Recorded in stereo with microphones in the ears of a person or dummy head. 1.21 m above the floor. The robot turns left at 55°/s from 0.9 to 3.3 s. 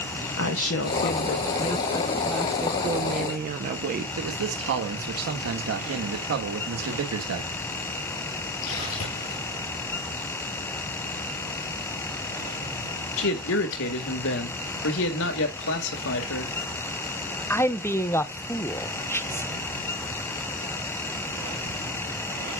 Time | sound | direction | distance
0.4 | a woman speaking | 80° left | 1.2 m
4.2 | a man speaking | 85° right | 1.7 m
8.6 | a splash | 85° left | 6 m
13.2 | a man speaking | 70° left (ahead or behind) | 1.8 m
17.5 | a man speaking | 10° left (ahead or behind) | 0.7 m